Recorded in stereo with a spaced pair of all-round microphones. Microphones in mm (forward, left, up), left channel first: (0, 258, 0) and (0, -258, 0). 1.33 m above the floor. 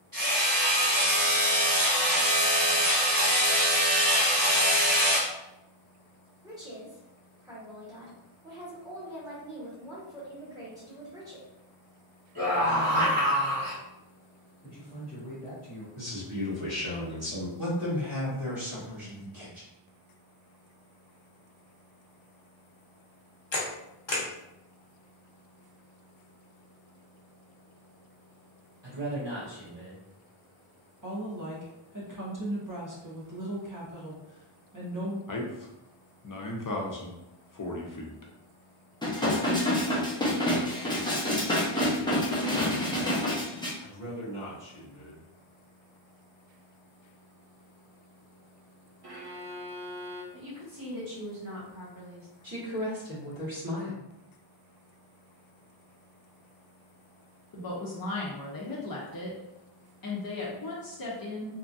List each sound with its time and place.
0.1 s hammering: 40° right (ahead or behind), 1.4 m
6.4 s a woman speaking: 5° right (ahead or behind), 1.0 m
12.3 s a scream: 80° right, 1.8 m
14.6 s a man speaking: 10° left (ahead or behind), 1.0 m
15.9 s a man speaking: 55° right (ahead or behind), 1.5 m
17.6 s a man speaking: 75° right (ahead or behind), 1.5 m
23.5 s a camera shutter: 55° left (ahead or behind), 0.8 m
28.8 s a man speaking: 60° right (ahead or behind), 1.1 m
31.0 s a woman speaking: 35° right (ahead or behind), 1.0 m
35.3 s a man speaking: 40° left (ahead or behind), 0.6 m
39.0 s dishes clattering: 10° left (ahead or behind), 0.7 m
43.8 s a man speaking: 80° right, 1.5 m
49.0 s a violin: 45° right (ahead or behind), 1.0 m
50.3 s a woman speaking: 60° right (ahead or behind), 1.7 m
52.4 s a woman speaking: 40° right (ahead or behind), 1.5 m
57.5 s a woman speaking: 45° left (ahead or behind), 0.5 m